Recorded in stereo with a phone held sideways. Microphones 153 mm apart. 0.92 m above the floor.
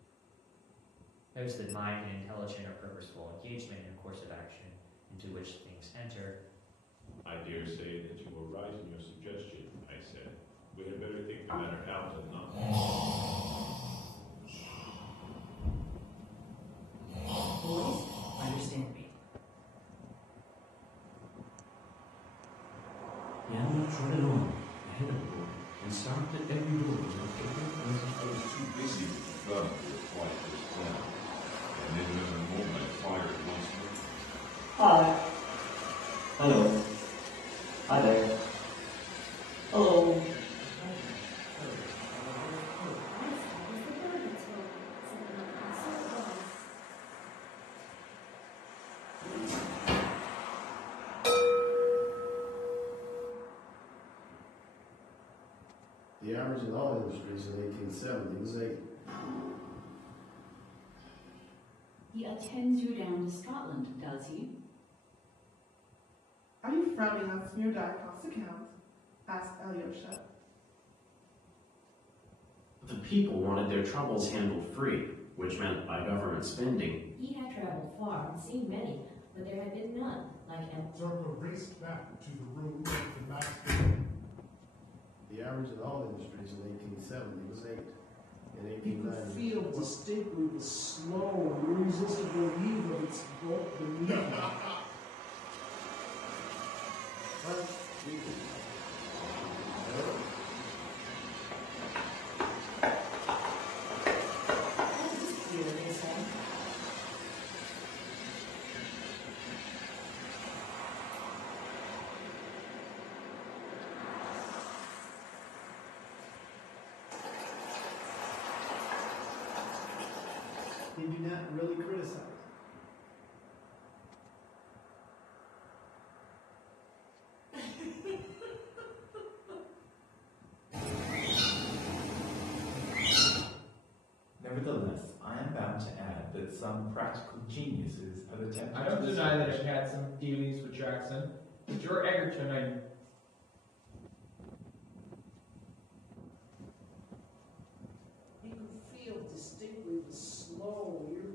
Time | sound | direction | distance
1.4 | a man speaking | 30° right (ahead or behind) | 0.6 m
7.2 | a man speaking | 45° left (ahead or behind) | 0.6 m
11.5 | snoring | 65° right (ahead or behind) | 1.3 m
17.6 | a woman speaking | 5° right (ahead or behind) | 0.8 m
23.5 | a man speaking | 15° left (ahead or behind) | 0.5 m
28.2 | a man speaking | 10° right (ahead or behind) | 0.8 m
34.0 | laughter | 25° right (ahead or behind) | 1.1 m
40.6 | a man speaking | 30° right (ahead or behind) | 1.3 m
43.1 | a woman speaking | 50° right (ahead or behind) | 1.0 m
49.2 | a drawer | 50° left (ahead or behind) | 0.8 m
51.2 | a chime | 35° right (ahead or behind) | 1.4 m
56.2 | a man speaking | 55° right (ahead or behind) | 1.4 m
59.0 | dripping | 10° right (ahead or behind) | 0.8 m
62.1 | a woman speaking | 50° right (ahead or behind) | 0.9 m
66.6 | a woman speaking | 55° right (ahead or behind) | 0.7 m
72.8 | a man speaking | 10° right (ahead or behind) | 1.0 m
77.2 | a woman speaking | 55° right (ahead or behind) | 1.3 m
80.9 | a man speaking | 20° left (ahead or behind) | 0.6 m
82.8 | tearing paper | 15° left (ahead or behind) | 0.5 m
85.3 | a man speaking | 10° right (ahead or behind) | 0.6 m
88.8 | a woman speaking | 60° right (ahead or behind) | 1.5 m
94.1 | laughter | 35° right (ahead or behind) | 1.4 m
97.4 | a man speaking | 5° left (ahead or behind) | 0.5 m
101.5 | tapping | 10° right (ahead or behind) | 0.5 m
105.0 | a woman speaking | 50° right (ahead or behind) | 0.6 m
111.1 | a ringtone | 35° right (ahead or behind) | 0.7 m
117.1 | boiling | 15° left (ahead or behind) | 0.9 m
121.0 | a man speaking | 10° left (ahead or behind) | 0.8 m
127.5 | a giggle | 20° right (ahead or behind) | 1.2 m
130.7 | a bird | 70° right (ahead or behind) | 0.6 m
134.4 | a man speaking | 35° left (ahead or behind) | 0.7 m
138.7 | a woman speaking | 45° right (ahead or behind) | 0.9 m
141.7 | a snare drum | 45° right (ahead or behind) | 1.0 m
148.4 | a woman speaking | 25° right (ahead or behind) | 0.8 m